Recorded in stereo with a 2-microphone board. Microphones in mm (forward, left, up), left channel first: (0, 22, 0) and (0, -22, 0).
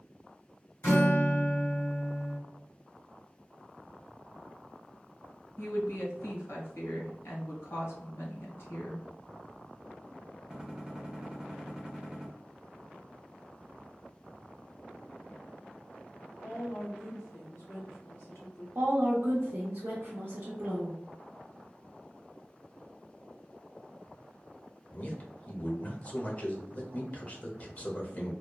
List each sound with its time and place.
0.8 s a guitar: 65° left (ahead or behind), 1.7 m
5.6 s a woman speaking: 80° left, 1.2 m
10.5 s a gunshot: 15° right (ahead or behind), 0.6 m
16.4 s a woman speaking: 65° left (ahead or behind), 1.6 m
18.8 s a woman speaking: 65° right (ahead or behind), 0.6 m
24.9 s a man speaking: 35° left (ahead or behind), 0.7 m